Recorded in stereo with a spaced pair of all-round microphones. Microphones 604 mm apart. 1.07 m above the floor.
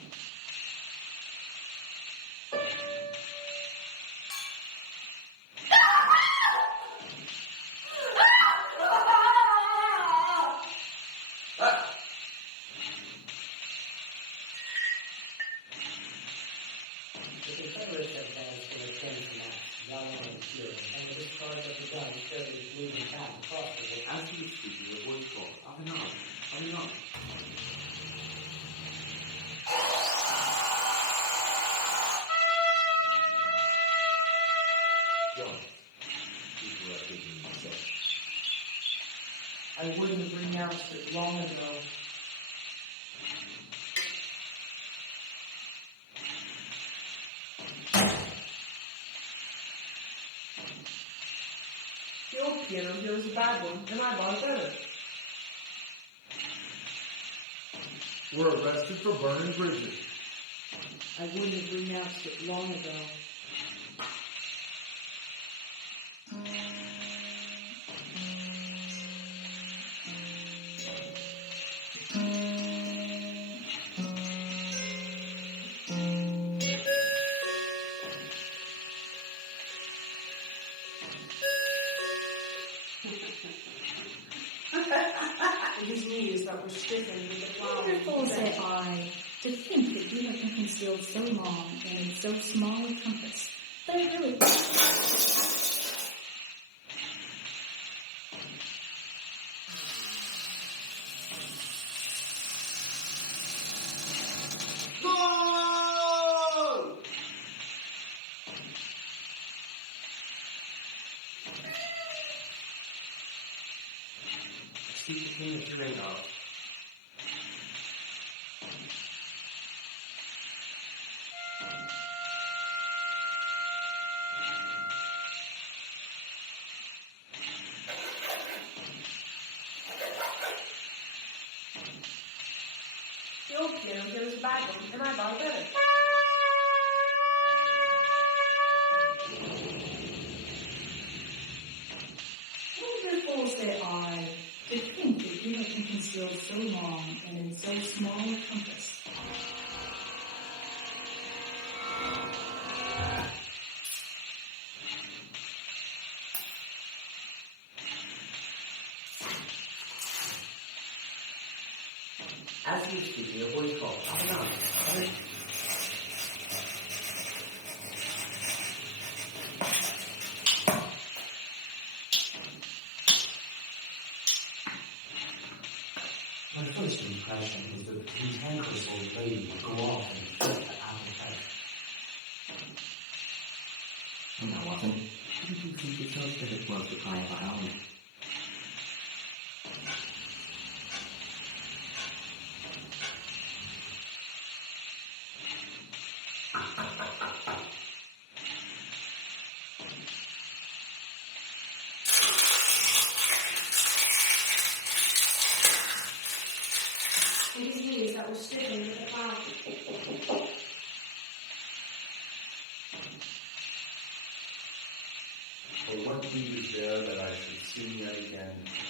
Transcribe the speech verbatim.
I wouldn't have renounced it long ago. The old piano here was a bad one, and I bought it better. We're arrested for burning bridges. I wouldn't have renounced it long ago. His knees that were stiffened with the flower. Wonderful, said I, to think that you have been concealed so long and in so small a compass. But I really... Speak the king that you reign of. The old piano here was a bad one, and I bought it better. Wonderful, said I, to think that you have been concealed so long and in so small a compass. As he was speaking, a voice called, "Avenant, My first impression was that the cantankerous old lady would go off and flip the appetite. Now, Watson, didn't you think yourself that it was the kind of island? And his knees that were stiffened with the flower. For what need is there that I should sin yet again,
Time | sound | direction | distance
2.5 | a piano | 5° left (ahead or behind) | 1.2 m
4.3 | a clink | 40° left (ahead or behind) | 0.7 m
5.7 | a scream | 30° right (ahead or behind) | 1.0 m
11.6 | a shout | 70° right (ahead or behind) | 2.5 m
14.5 | a clink | 5° right (ahead or behind) | 0.8 m
17.4 | a man speaking | 65° right (ahead or behind) | 2.5 m
24.1 | a man speaking | 30° left (ahead or behind) | 0.8 m
27.1 | a microwave | 55° left (ahead or behind) | 0.8 m
29.7 | sawing | 35° right (ahead or behind) | 1.3 m
32.3 | a trumpet | 30° left (ahead or behind) | 1.1 m
35.3 | a man speaking | 5° left (ahead or behind) | 0.7 m
37.9 | a bird | 75° right (ahead or behind) | 2.5 m
39.8 | a woman speaking | 80° right | 2.5 m
44.0 | tapping | 20° left (ahead or behind) | 0.9 m
47.9 | a gunshot | 55° left (ahead or behind) | 0.9 m
52.3 | a woman speaking | 15° right (ahead or behind) | 1.0 m
58.3 | a man speaking | 30° right (ahead or behind) | 0.6 m
61.2 | a woman speaking | 15° left (ahead or behind) | 0.8 m
64.0 | a snare drum | 10° right (ahead or behind) | 1.0 m
66.3 | a guitar | 55° right (ahead or behind) | 2.5 m
72.1 | a guitar | 40° right (ahead or behind) | 1.4 m
76.8 | a ringtone | 60° left (ahead or behind) | 1.6 m
83.0 | laughter | 45° right (ahead or behind) | 1.0 m
85.8 | a woman speaking | 75° left (ahead or behind) | 1.5 m
87.6 | a woman speaking | 70° right (ahead or behind) | 0.9 m
94.4 | breaking glass | 75° right (ahead or behind) | 3 m
99.7 | a cupboard door | 65° right (ahead or behind) | 2 m
105.0 | a shout | 30° right (ahead or behind) | 1.9 m
111.4 | a cat meowing | 70° right (ahead or behind) | 1.5 m
114.9 | a man speaking | 40° left (ahead or behind) | 0.5 m
121.3 | a flute | 20° left (ahead or behind) | 0.9 m
127.9 | a zipper | 50° right (ahead or behind) | 0.8 m
133.5 | a woman speaking | 45° left (ahead or behind) | 0.9 m
135.7 | a trumpet | 65° right (ahead or behind) | 2.5 m
139.2 | an explosion | 30° right (ahead or behind) | 1.0 m
142.8 | a woman speaking | 85° right | 3 m
149.2 | a chime | 65° right (ahead or behind) | 1.9 m
153.8 | a dropped coin | 40° left (ahead or behind) | 1.2 m
156.3 | keys jangling | 65° right (ahead or behind) | 0.8 m
159.1 | tearing paper | 35° left (ahead or behind) | 0.5 m
162.6 | a man speaking | 80° right | 2.5 m
164.0 | writing | 15° right (ahead or behind) | 0.6 m
169.7 | a finger snap | 70° right (ahead or behind) | 1.8 m
174.7 | typing on a keyboard | 25° left (ahead or behind) | 0.7 m
176.5 | a woman speaking | 70° right (ahead or behind) | 3 m
180.4 | a pop | 60° right (ahead or behind) | 2.5 m
184.4 | a man speaking | 40° right (ahead or behind) | 0.9 m
189.8 | ticking | 80° right | 2.0 m
196.5 | knocking | 50° right (ahead or behind) | 1.6 m
202.1 | chopping | 75° left (ahead or behind) | 1.2 m
207.5 | a woman speaking | 35° left (ahead or behind) | 1.9 m
209.4 | knocking | 70° right (ahead or behind) | 1.8 m
215.9 | a man speaking | 80° right | 2 m